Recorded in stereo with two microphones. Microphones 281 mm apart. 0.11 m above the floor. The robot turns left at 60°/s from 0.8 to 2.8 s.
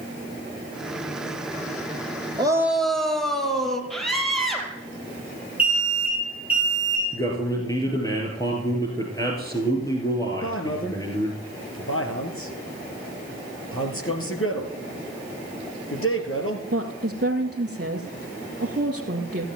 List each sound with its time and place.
2.4 s a shout: 15° right (ahead or behind), 1.9 m; by 3.8 s centre (ahead or behind), 1.9 m
3.9 s a scream: 5° left (ahead or behind), 2.5 m
5.6 s an alarm: 60° left (ahead or behind), 8 m
7.1 s a man speaking: 15° left (ahead or behind), 2.5 m
10.3 s a man speaking: 55° left (ahead or behind), 2.5 m
16.7 s a woman speaking: 40° right (ahead or behind), 1.8 m